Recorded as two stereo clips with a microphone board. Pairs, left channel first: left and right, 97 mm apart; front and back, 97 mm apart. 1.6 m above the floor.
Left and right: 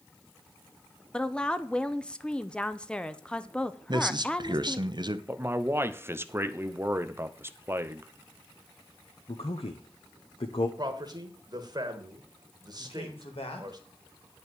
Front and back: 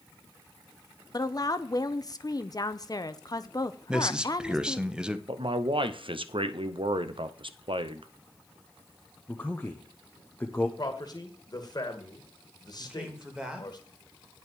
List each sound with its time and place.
1.1 s a woman speaking: 15° left, 0.6 m
3.9 s a man speaking: 100° right, 0.7 m
5.3 s a man speaking: 155° right, 0.8 m
9.3 s a man speaking: 70° left, 1.0 m
10.8 s a man speaking: 45° right, 1.5 m
12.8 s a man speaking: 100° left, 2.5 m